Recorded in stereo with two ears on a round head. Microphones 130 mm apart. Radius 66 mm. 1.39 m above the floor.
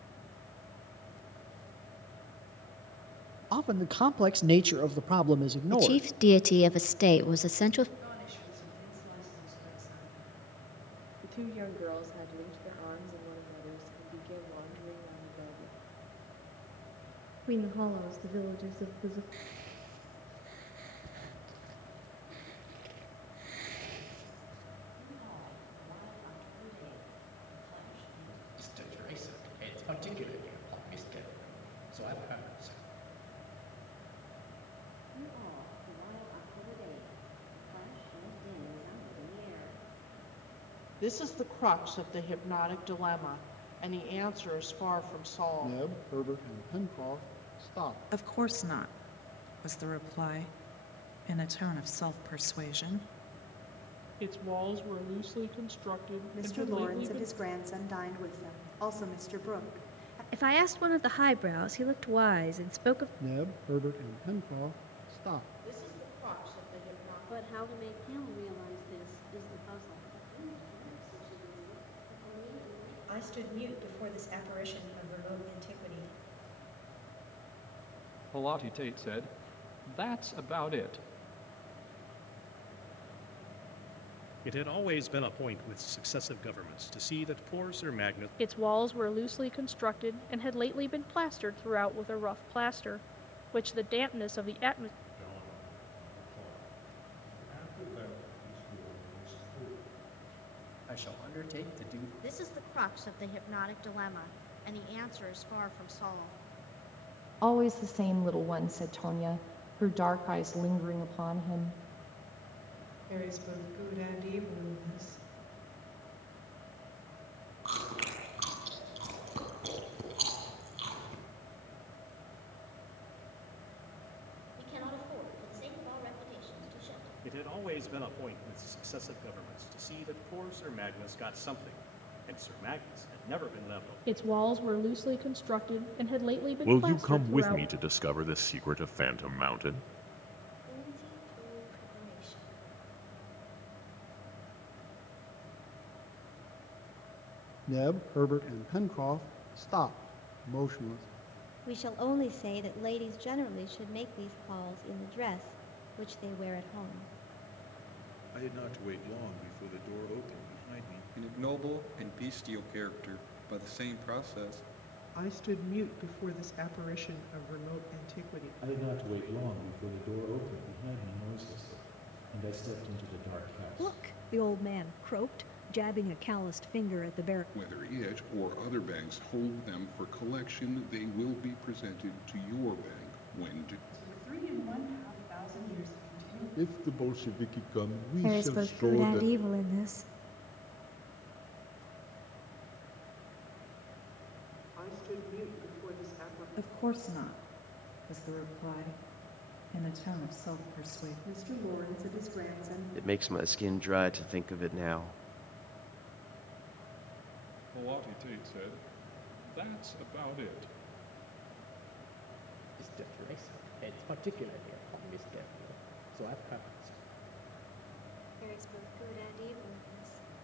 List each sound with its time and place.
3.5 s a man speaking: 35° right (ahead or behind), 0.7 m
5.7 s a woman speaking: 55° left (ahead or behind), 0.7 m
8.0 s a woman speaking: 75° right (ahead or behind), 8 m
11.2 s a woman speaking: 40° right (ahead or behind), 2.5 m
17.5 s a woman speaking: 85° right, 1.5 m
19.3 s whispering: 65° right (ahead or behind), 0.6 m
25.0 s a woman speaking: 45° right (ahead or behind), 8 m
28.6 s a man speaking: 80° right, 8 m
35.1 s a woman speaking: 50° right (ahead or behind), 3.5 m
41.0 s a woman speaking: 40° left (ahead or behind), 1.8 m
45.6 s a man speaking: 35° left (ahead or behind), 1.8 m
48.1 s a woman speaking: 80° left, 1.2 m
54.2 s a woman speaking: 35° right (ahead or behind), 1.8 m
56.3 s a woman speaking: centre (ahead or behind), 4 m
60.3 s a woman speaking: 80° right, 0.6 m
63.2 s a man speaking: 60° right (ahead or behind), 0.6 m
65.6 s a woman speaking: 35° right (ahead or behind), 6.5 m
67.3 s a woman speaking: 10° left (ahead or behind), 3.5 m
70.1 s a woman speaking: 80° right, 4.5 m
73.1 s a woman speaking: 45° right (ahead or behind), 6 m
78.3 s a man speaking: 10° left (ahead or behind), 1.3 m
84.5 s a man speaking: 80° left, 0.8 m
88.4 s a woman speaking: 5° left (ahead or behind), 0.5 m
95.0 s a man speaking: 5° right (ahead or behind), 6.5 m
100.9 s a man speaking: 15° left (ahead or behind), 3.5 m
102.2 s a woman speaking: 75° left (ahead or behind), 1.7 m
107.4 s a woman speaking: 5° right (ahead or behind), 1.4 m
113.1 s a woman speaking: 65° right (ahead or behind), 6.5 m
117.7 s chewing: 50° right (ahead or behind), 8 m
124.6 s a woman speaking: 45° right (ahead or behind), 6 m
127.2 s a man speaking: 20° right (ahead or behind), 2.5 m
134.1 s a woman speaking: 30° right (ahead or behind), 1.1 m
136.7 s a man speaking: 15° right (ahead or behind), 0.5 m
140.7 s a woman speaking: 5° right (ahead or behind), 5.5 m
147.7 s a man speaking: 25° left (ahead or behind), 0.9 m
151.7 s a woman speaking: 40° left (ahead or behind), 1.3 m
158.3 s a man speaking: 80° left, 2 m
161.2 s a man speaking: 80° right, 1.9 m
165.2 s a woman speaking: 75° left (ahead or behind), 1.7 m
168.6 s a man speaking: 45° right (ahead or behind), 4 m
173.8 s a woman speaking: 55° left (ahead or behind), 0.5 m
177.5 s a man speaking: 65° left (ahead or behind), 1.8 m
183.9 s a woman speaking: 15° right (ahead or behind), 7.5 m
186.6 s a man speaking: 30° left (ahead or behind), 1.2 m
188.2 s a woman speaking: 20° right (ahead or behind), 1.6 m
194.8 s a woman speaking: centre (ahead or behind), 4 m
196.6 s a woman speaking: 60° left (ahead or behind), 2.5 m
201.2 s a woman speaking: 70° right (ahead or behind), 4 m
202.9 s a man speaking: 10° right (ahead or behind), 0.8 m
207.7 s a man speaking: 70° right (ahead or behind), 2 m
212.8 s a man speaking: 60° right (ahead or behind), 1.7 m
218.4 s a woman speaking: 55° left (ahead or behind), 3.5 m